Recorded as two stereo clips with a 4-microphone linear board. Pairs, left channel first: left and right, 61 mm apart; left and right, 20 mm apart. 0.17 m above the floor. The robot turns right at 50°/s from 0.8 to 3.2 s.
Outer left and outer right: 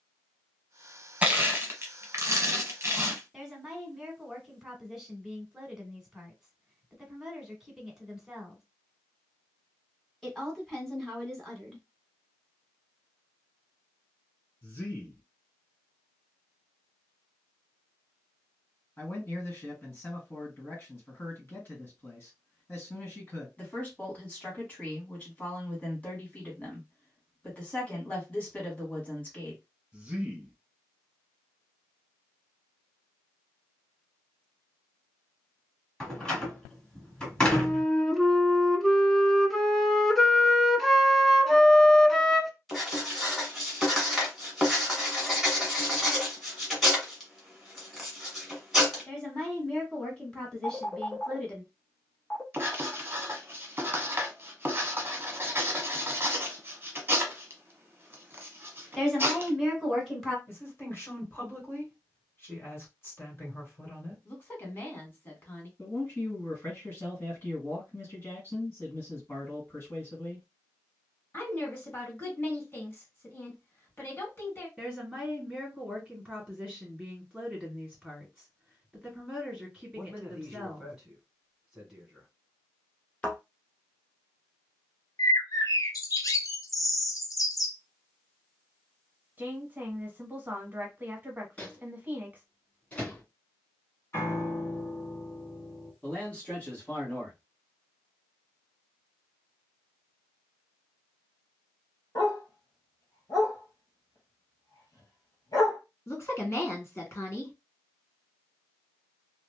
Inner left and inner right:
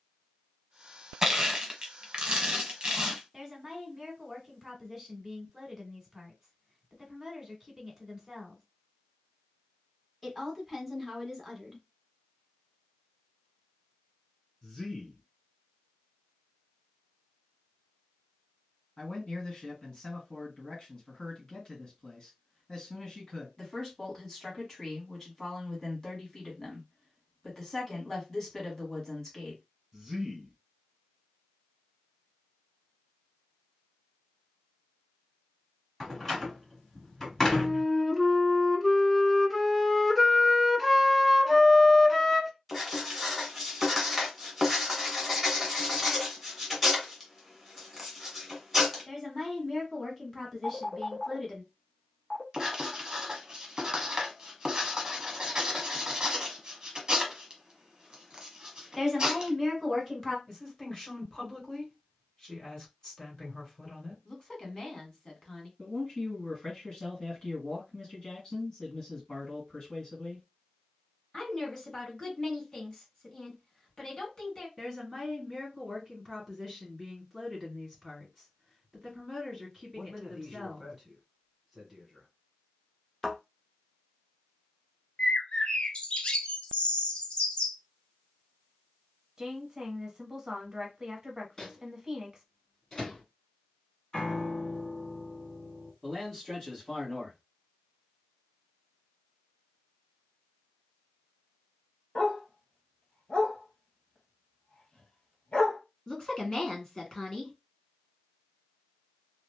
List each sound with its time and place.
1.2 s crushing: 145° right, 1.0 m; by 3.2 s 45° right, 1.0 m
3.3 s a woman speaking: 10° right (ahead or behind), 1.3 m
10.2 s a woman speaking: 10° left (ahead or behind), 1.3 m
14.6 s a man speaking: 30° left (ahead or behind), 2.5 m
19.0 s a man speaking: 35° left (ahead or behind), 1.9 m
23.6 s a woman speaking: 25° left (ahead or behind), 1.4 m
29.9 s a man speaking: 10° right (ahead or behind), 1.7 m
36.0 s a door slam: 10° left (ahead or behind), 1.6 m
37.5 s a flute: 5° left (ahead or behind), 0.5 m
42.7 s writing: centre (ahead or behind), 1.5 m
49.1 s a woman speaking: 15° left (ahead or behind), 1.1 m
50.6 s a phone ringing: 30° left (ahead or behind), 1.3 m
52.5 s writing: 30° right (ahead or behind), 1.0 m
59.0 s a woman speaking: 5° left (ahead or behind), 1.5 m
60.5 s a woman speaking: 35° left (ahead or behind), 2.0 m
64.2 s a woman speaking: 35° left (ahead or behind), 1.4 m
65.8 s a man speaking: 35° left (ahead or behind), 2.0 m
71.3 s a woman speaking: 35° left (ahead or behind), 1.8 m
74.8 s a woman speaking: 5° right (ahead or behind), 1.7 m
80.0 s a man speaking: centre (ahead or behind), 1.9 m
83.2 s a thud: 20° left (ahead or behind), 1.2 m
85.2 s a bird: 60° left (ahead or behind), 0.8 m
89.4 s a woman speaking: 30° right (ahead or behind), 1.1 m
91.6 s a microwave: 20° left (ahead or behind), 1.6 m
94.1 s a piano: 40° left (ahead or behind), 1.9 m
96.0 s a man speaking: 20° left (ahead or behind), 1.7 m
102.2 s a dog barking: 70° left (ahead or behind), 1.3 m
106.1 s a woman speaking: 40° left (ahead or behind), 2.0 m